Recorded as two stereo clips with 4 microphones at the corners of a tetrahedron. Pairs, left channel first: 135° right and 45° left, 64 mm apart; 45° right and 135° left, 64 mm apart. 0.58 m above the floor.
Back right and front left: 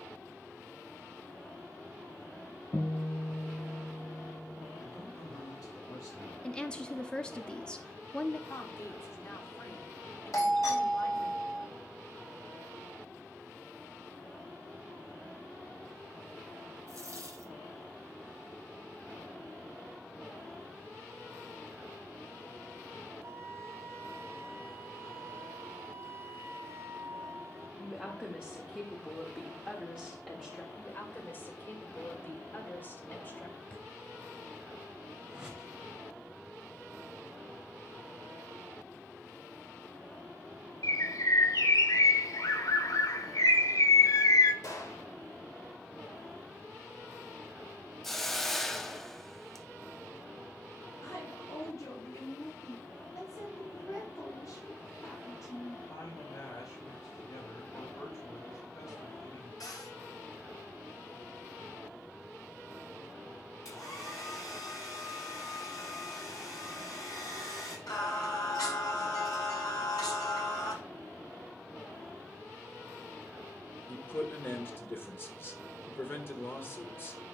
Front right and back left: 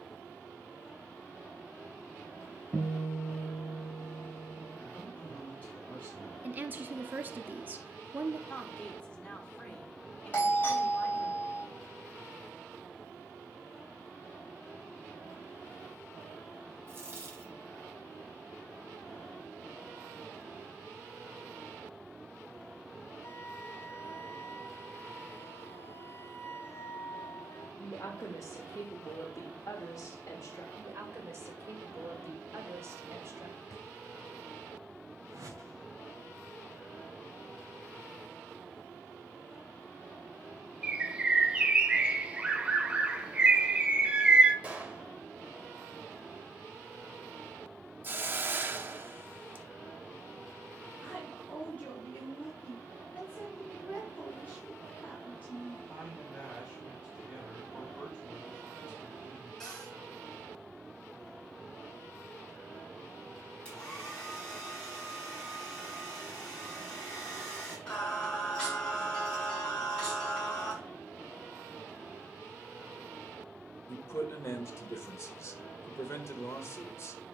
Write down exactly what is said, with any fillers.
In answer to the first of these, one that Tom Davis is now free. The alchemists are capable of the utterest abstract. The alchemists are capable of the utterest abstract. Put an end to differences. He prevented lawsuits.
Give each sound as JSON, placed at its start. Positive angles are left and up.
{"t": 2.7, "sound": "a guitar", "azimuth_deg": -120, "distance_m": 2.5}
{"t": 4.8, "sound": "a man speaking", "azimuth_deg": -105, "distance_m": 5.5}
{"t": 6.4, "sound": "a woman speaking", "azimuth_deg": 160, "distance_m": 0.8}
{"t": 8.5, "sound": "a woman speaking", "azimuth_deg": -110, "distance_m": 1.7}
{"t": 10.3, "sound": "a doorbell", "azimuth_deg": -100, "distance_m": 3.5}
{"t": 16.9, "sound": "a dropped coin", "azimuth_deg": 85, "distance_m": 2.5}
{"t": 23.2, "sound": "a flute", "azimuth_deg": 0, "distance_m": 0.9}
{"t": 27.8, "sound": "a woman speaking", "azimuth_deg": -65, "distance_m": 1.5}
{"t": 30.8, "sound": "a woman speaking", "azimuth_deg": 170, "distance_m": 2.0}
{"t": 33.7, "sound": "a drawer", "azimuth_deg": -75, "distance_m": 2.0}
{"t": 35.2, "sound": "a whoosh", "azimuth_deg": 120, "distance_m": 2.5}
{"t": 40.8, "sound": "a bird", "azimuth_deg": -155, "distance_m": 0.9}
{"t": 44.6, "sound": "a gunshot", "azimuth_deg": -160, "distance_m": 1.6}
{"t": 48.0, "sound": "a hiss", "azimuth_deg": 140, "distance_m": 0.7}
{"t": 51.0, "sound": "a woman speaking", "azimuth_deg": -110, "distance_m": 3.5}
{"t": 55.9, "sound": "a man speaking", "azimuth_deg": -145, "distance_m": 4.0}
{"t": 59.6, "sound": "a cupboard door", "azimuth_deg": -125, "distance_m": 6.0}
{"t": 63.6, "sound": "a hair dryer", "azimuth_deg": -115, "distance_m": 5.0}
{"t": 67.9, "sound": "singing", "azimuth_deg": -115, "distance_m": 6.0}
{"t": 73.9, "sound": "a man speaking", "azimuth_deg": -85, "distance_m": 1.5}